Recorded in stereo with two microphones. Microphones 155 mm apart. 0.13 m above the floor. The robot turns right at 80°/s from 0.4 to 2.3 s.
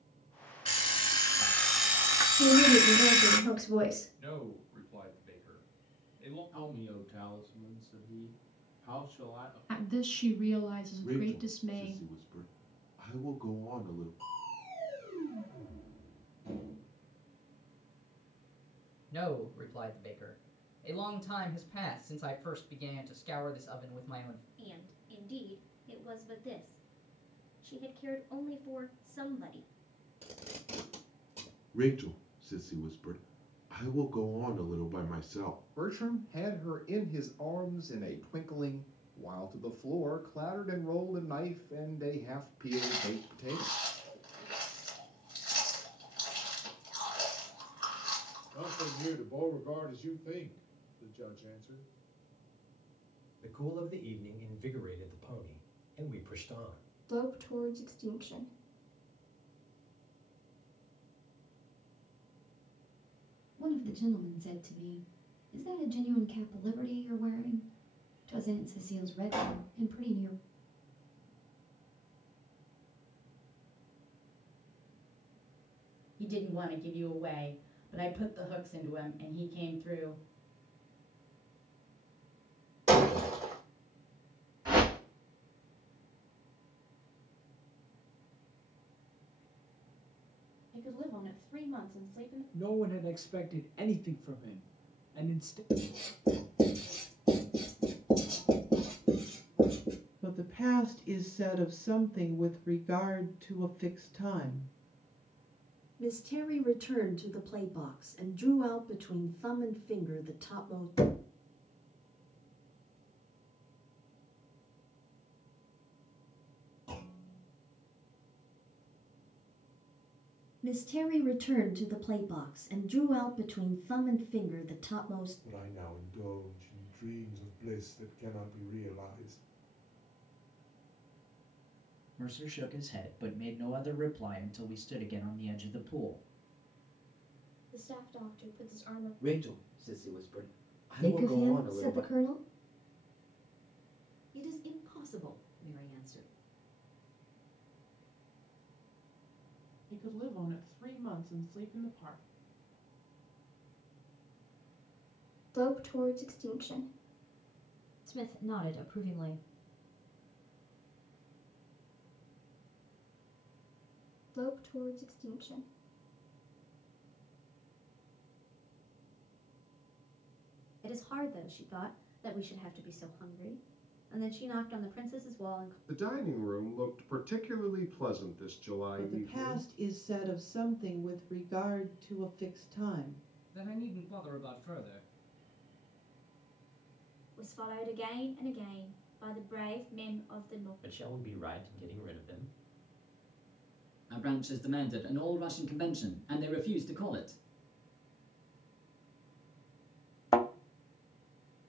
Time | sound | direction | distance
0.7 | an alarm clock | 90° left | 0.6 m
2.4 | a woman speaking | centre (ahead or behind) | 1.2 m
4.2 | a man speaking | 30° right (ahead or behind) | 1.6 m
6.5 | a man speaking | 20° right (ahead or behind) | 2 m
9.7 | a woman speaking | 5° left (ahead or behind) | 1.1 m
11.0 | a man speaking | 25° right (ahead or behind) | 1.1 m
14.2 | crushing | 45° right (ahead or behind) | 1.3 m
19.1 | a man speaking | 25° left (ahead or behind) | 1.1 m
24.6 | a woman speaking | 10° right (ahead or behind) | 1.7 m
30.2 | tape being pulled | 45° right (ahead or behind) | 1.0 m
31.7 | a man speaking | centre (ahead or behind) | 1.4 m
35.8 | a man speaking | 20° right (ahead or behind) | 1.1 m
42.7 | chewing | 30° right (ahead or behind) | 1.7 m
48.5 | a man speaking | 40° right (ahead or behind) | 2 m
53.4 | a man speaking | 25° right (ahead or behind) | 1.6 m
57.1 | a woman speaking | 25° right (ahead or behind) | 1.2 m
63.6 | a woman speaking | 35° right (ahead or behind) | 1.6 m
69.3 | a pop | 40° right (ahead or behind) | 2 m
76.2 | a woman speaking | 15° right (ahead or behind) | 1.7 m
82.9 | breaking glass | 50° right (ahead or behind) | 2 m
84.7 | a whoosh | 25° right (ahead or behind) | 2.0 m
90.7 | a woman speaking | 45° right (ahead or behind) | 1.4 m
92.5 | a man speaking | 25° right (ahead or behind) | 1.1 m
95.7 | writing | 30° right (ahead or behind) | 1.8 m
100.2 | a woman speaking | 15° right (ahead or behind) | 1.8 m
106.0 | a woman speaking | 10° right (ahead or behind) | 1.4 m
111.0 | knocking | 20° left (ahead or behind) | 1.4 m
116.9 | a clunk | 30° right (ahead or behind) | 2.0 m
120.6 | a woman speaking | 15° right (ahead or behind) | 1.8 m
125.4 | a man speaking | 50° right (ahead or behind) | 1.6 m
132.2 | a man speaking | 25° right (ahead or behind) | 1.8 m
137.7 | a woman speaking | 35° right (ahead or behind) | 1.7 m
139.2 | a man speaking | 30° right (ahead or behind) | 1.6 m
141.0 | a woman speaking | 25° left (ahead or behind) | 1.5 m
144.3 | a woman speaking | 20° right (ahead or behind) | 1.5 m
149.9 | a woman speaking | 25° right (ahead or behind) | 1.3 m
155.5 | a woman speaking | 20° left (ahead or behind) | 1.1 m
158.1 | a woman speaking | 30° left (ahead or behind) | 1.2 m
164.3 | a woman speaking | 15° left (ahead or behind) | 1.5 m
170.8 | a woman speaking | 15° right (ahead or behind) | 1.1 m
175.9 | a man speaking | 10° right (ahead or behind) | 1.1 m
179.0 | a woman speaking | 30° right (ahead or behind) | 1.3 m
183.5 | a man speaking | 15° left (ahead or behind) | 1.6 m
187.4 | a woman speaking | 10° right (ahead or behind) | 1.6 m
190.8 | a man speaking | 15° right (ahead or behind) | 1.5 m
194.1 | a man speaking | 25° right (ahead or behind) | 1.9 m
200.3 | a thud | 25° left (ahead or behind) | 0.6 m